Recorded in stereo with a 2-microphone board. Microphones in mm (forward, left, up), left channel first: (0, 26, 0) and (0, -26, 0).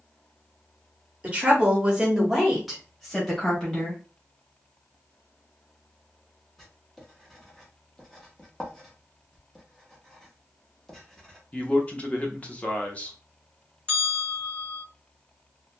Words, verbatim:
"The trouble was in the weight," said the carpenter. He looked into the hypnotist's eyes.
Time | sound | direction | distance
1.2 | a woman speaking | 25° right (ahead or behind) | 1.2 m
6.6 | writing | 10° left (ahead or behind) | 1.1 m
11.5 | a man speaking | 25° left (ahead or behind) | 0.7 m
13.9 | a bell | 25° left (ahead or behind) | 2.0 m